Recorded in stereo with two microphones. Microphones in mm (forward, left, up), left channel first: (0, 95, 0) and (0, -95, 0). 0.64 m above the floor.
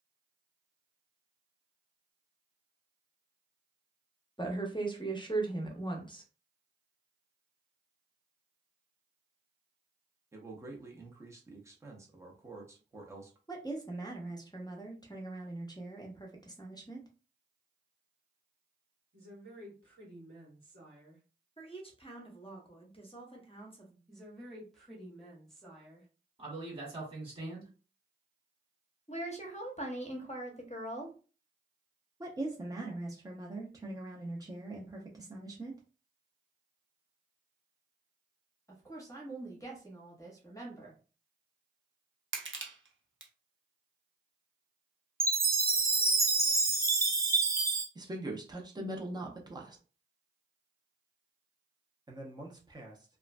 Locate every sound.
4.4 s a woman speaking: 25° left (ahead or behind), 0.6 m
10.3 s a man speaking: 15° right (ahead or behind), 0.6 m
13.5 s a woman speaking: 20° left (ahead or behind), 0.6 m
19.1 s a woman speaking: 55° right (ahead or behind), 1.8 m
21.6 s a woman speaking: 30° left (ahead or behind), 0.7 m
24.1 s a woman speaking: centre (ahead or behind), 1.1 m
26.4 s a man speaking: 30° right (ahead or behind), 1.6 m
29.1 s a woman speaking: 35° left (ahead or behind), 0.7 m
32.2 s a woman speaking: 20° right (ahead or behind), 0.6 m
38.7 s a woman speaking: 15° left (ahead or behind), 1.1 m
42.3 s crushing: 80° right, 0.6 m
45.2 s a chime: 50° right (ahead or behind), 0.6 m
48.0 s a woman speaking: 20° right (ahead or behind), 0.6 m
52.1 s a man speaking: 20° right (ahead or behind), 0.7 m